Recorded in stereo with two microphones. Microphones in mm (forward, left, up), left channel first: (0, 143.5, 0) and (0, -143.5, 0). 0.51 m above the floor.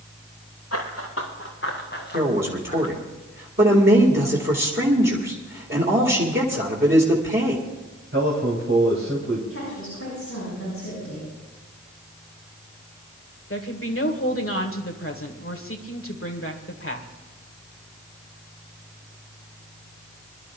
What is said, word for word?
Carol was retorting. But a maid does it for strangers, and all she gets out of it is the pay. Telephone pole is simply... Cat was quite still and uncertainty. There could be no holding on to the present or seeking to bring back the past.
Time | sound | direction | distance
0.7 | running footsteps | 55° left (ahead or behind) | 3 m
2.1 | a man speaking | 35° right (ahead or behind) | 1.9 m
8.1 | a man speaking | 45° right (ahead or behind) | 2.5 m
9.5 | a woman speaking | 50° left (ahead or behind) | 8.5 m
13.5 | a woman speaking | 50° left (ahead or behind) | 1.7 m